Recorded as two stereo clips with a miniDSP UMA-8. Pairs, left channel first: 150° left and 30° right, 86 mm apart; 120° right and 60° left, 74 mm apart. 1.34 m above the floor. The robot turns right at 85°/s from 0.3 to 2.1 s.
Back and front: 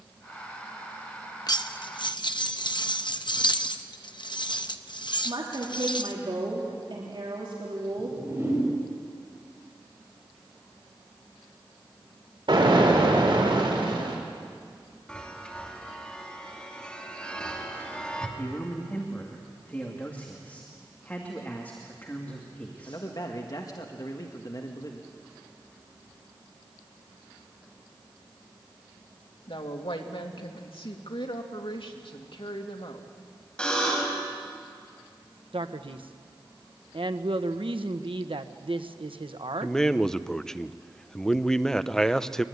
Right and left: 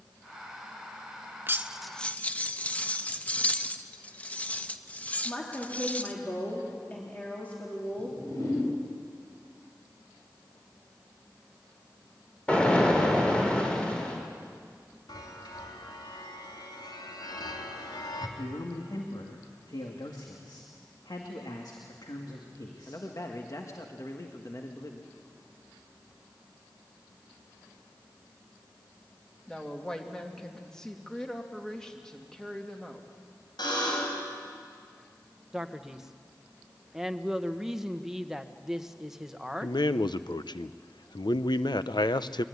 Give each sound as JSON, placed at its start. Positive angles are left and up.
{"t": 1.5, "sound": "cutlery clinking", "azimuth_deg": 115, "distance_m": 0.9}
{"t": 5.2, "sound": "a woman speaking", "azimuth_deg": -50, "distance_m": 3.5}
{"t": 8.0, "sound": "a whoosh", "azimuth_deg": -85, "distance_m": 7.5}
{"t": 12.5, "sound": "an explosion", "azimuth_deg": -45, "distance_m": 4.5}
{"t": 15.1, "sound": "a chime", "azimuth_deg": -130, "distance_m": 2.5}
{"t": 18.4, "sound": "a man speaking", "azimuth_deg": -140, "distance_m": 2.5}
{"t": 22.9, "sound": "a man speaking", "azimuth_deg": -165, "distance_m": 1.6}
{"t": 29.5, "sound": "a woman speaking", "azimuth_deg": 160, "distance_m": 2.5}
{"t": 33.6, "sound": "a buzzer", "azimuth_deg": -130, "distance_m": 7.5}
{"t": 35.5, "sound": "a man speaking", "azimuth_deg": -25, "distance_m": 1.3}
{"t": 39.6, "sound": "a man speaking", "azimuth_deg": -125, "distance_m": 0.8}